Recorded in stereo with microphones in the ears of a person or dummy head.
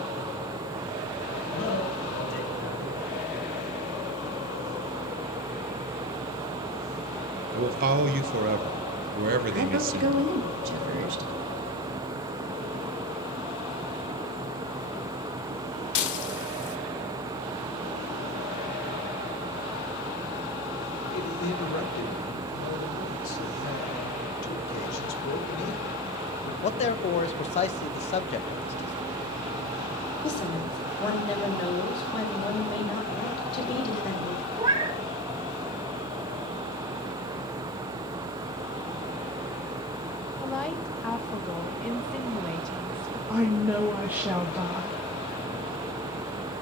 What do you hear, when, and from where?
1.5 s a man speaking: 70° left (ahead or behind), 6.5 m
7.5 s a man speaking: 50° right (ahead or behind), 0.7 m
9.5 s a woman speaking: 70° right (ahead or behind), 1.9 m
15.9 s dishes clattering: 65° left (ahead or behind), 3 m
21.1 s a man speaking: 90° left, 3 m
26.6 s a man speaking: 35° left (ahead or behind), 0.7 m
30.2 s a woman speaking: 35° left (ahead or behind), 3 m
34.6 s a cat meowing: 25° right (ahead or behind), 1.9 m
40.4 s a woman speaking: 5° left (ahead or behind), 1.0 m
43.3 s a woman speaking: 5° right (ahead or behind), 0.9 m